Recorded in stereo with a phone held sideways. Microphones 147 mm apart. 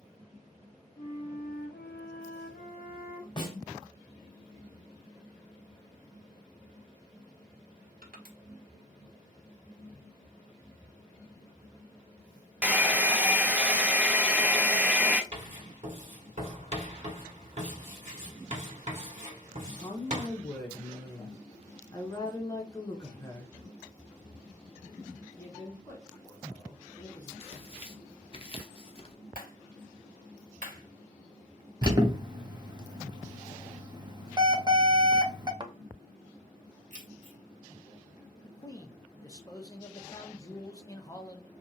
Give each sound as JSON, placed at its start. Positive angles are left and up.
{"t": 1.0, "sound": "a flute", "side_deg": 85, "distance_m": 0.8}
{"t": 3.4, "sound": "a snare drum", "side_deg": 30, "distance_m": 1.3}
{"t": 8.0, "sound": "crushing", "side_deg": -85, "distance_m": 1.3}
{"t": 12.6, "sound": "a hair dryer", "side_deg": -10, "distance_m": 0.5}
{"t": 15.3, "sound": "writing", "side_deg": -50, "distance_m": 1.7}
{"t": 19.6, "sound": "a woman speaking", "side_deg": 25, "distance_m": 0.9}
{"t": 25.4, "sound": "a man speaking", "side_deg": 20, "distance_m": 0.9}
{"t": 27.4, "sound": "tearing paper", "side_deg": 40, "distance_m": 0.6}
{"t": 29.4, "sound": "a clap", "side_deg": -70, "distance_m": 1.6}
{"t": 31.8, "sound": "an alarm", "side_deg": -30, "distance_m": 1.0}
{"t": 35.6, "sound": "a thud", "side_deg": -30, "distance_m": 0.6}
{"t": 36.9, "sound": "keys jangling", "side_deg": -55, "distance_m": 1.6}
{"t": 38.4, "sound": "a man speaking", "side_deg": 25, "distance_m": 0.7}